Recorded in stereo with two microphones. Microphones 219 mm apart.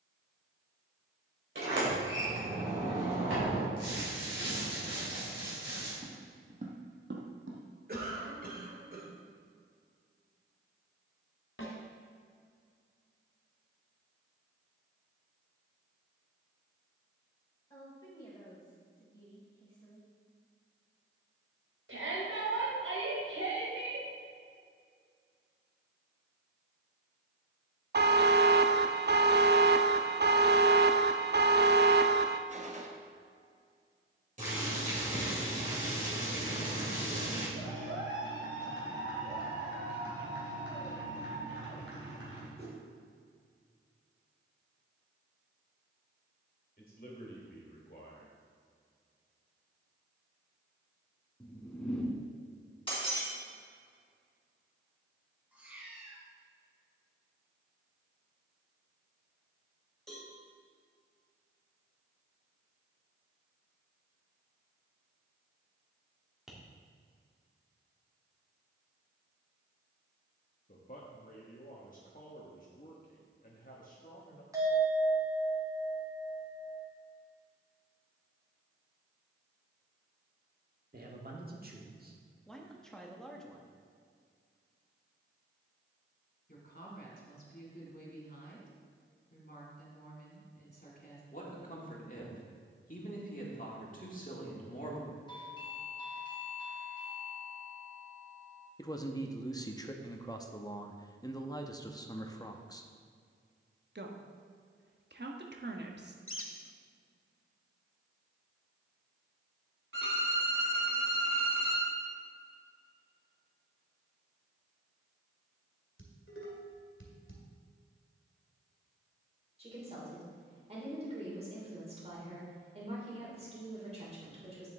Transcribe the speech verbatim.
Open me those, said Beauty hastily. Ten dollars? Are you kidding me? It's liberty we require. The button radio on his collar was working and had a strong enough... They have abundance of choice. Why not try the large one? Your comrades must be a good way behind, remarked the Norman in sarcasm. What could comfort if, even if he had thought her too silly and more... It was indeed Lucy tripping across the lawn in the lightest of summer frocks. Go. Count the turnips. She consulted, and in a degree was influenced by her in marking out the scheme of retrenchment which was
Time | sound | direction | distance
1.6 | a sliding door | 65° right (ahead or behind) | 3.5 m
3.8 | crumpling | 55° right (ahead or behind) | 3 m
6.0 | footsteps | 10° right (ahead or behind) | 1.3 m
7.9 | a cough | 45° right (ahead or behind) | 2 m
11.6 | a snare drum | 65° left (ahead or behind) | 1.7 m
17.7 | a woman speaking | 20° left (ahead or behind) | 2.5 m
21.9 | a shout | 65° right (ahead or behind) | 3.5 m
27.9 | a buzzer | 50° right (ahead or behind) | 0.5 m
32.5 | a gunshot | 35° right (ahead or behind) | 0.9 m
34.4 | boiling | 35° right (ahead or behind) | 3 m
37.6 | a clap | 60° right (ahead or behind) | 2.5 m
42.6 | a whoosh | 50° right (ahead or behind) | 2 m
46.8 | a man speaking | 45° left (ahead or behind) | 2.5 m
51.4 | a whoosh | 5° left (ahead or behind) | 1.3 m
52.9 | breaking glass | 25° left (ahead or behind) | 3 m
55.5 | a cat meowing | 10° right (ahead or behind) | 3.5 m
60.1 | a cowbell | 5° left (ahead or behind) | 2 m
66.5 | tapping | centre (ahead or behind) | 1.9 m
70.7 | a man speaking | 40° left (ahead or behind) | 1.0 m
74.5 | a bell | 15° right (ahead or behind) | 2 m
80.9 | a man speaking | 45° right (ahead or behind) | 1.4 m
82.5 | a man speaking | centre (ahead or behind) | 1.1 m
86.5 | a woman speaking | 45° left (ahead or behind) | 2.5 m
91.3 | a man speaking | 40° left (ahead or behind) | 1.9 m
95.3 | a doorbell | 20° left (ahead or behind) | 1.2 m
98.8 | a man speaking | 15° left (ahead or behind) | 0.6 m
104.0 | a woman speaking | 50° right (ahead or behind) | 1.0 m
106.3 | a bird | 75° left (ahead or behind) | 0.6 m
109.9 | a violin | 65° right (ahead or behind) | 2.5 m
116.0 | dishes clattering | 60° left (ahead or behind) | 1.9 m
119.6 | a woman speaking | 30° right (ahead or behind) | 3 m